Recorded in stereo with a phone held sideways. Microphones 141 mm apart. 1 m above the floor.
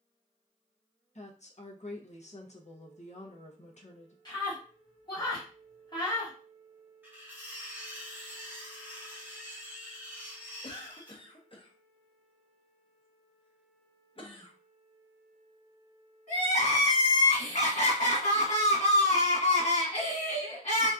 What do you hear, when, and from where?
1.1 s a woman speaking: 55° left (ahead or behind), 0.6 m
4.2 s a scream: 35° left (ahead or behind), 1.3 m
7.0 s cutlery clinking: 15° right (ahead or behind), 0.7 m
10.6 s a cough: 40° left (ahead or behind), 0.8 m
16.3 s crying: 55° left (ahead or behind), 1.5 m